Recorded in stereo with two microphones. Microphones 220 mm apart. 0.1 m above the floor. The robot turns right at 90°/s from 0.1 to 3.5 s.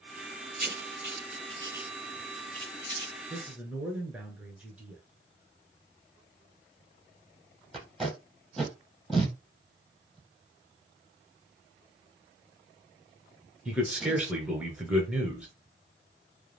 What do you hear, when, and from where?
0.6 s writing: 45° right (ahead or behind), 0.5 m; by 3.1 s 50° left (ahead or behind), 0.5 m
3.3 s a man speaking: centre (ahead or behind), 1.1 m; by 5.0 s 5° right (ahead or behind), 1.1 m
7.7 s tape being pulled: centre (ahead or behind), 1.1 m
13.7 s a man speaking: 5° right (ahead or behind), 1.2 m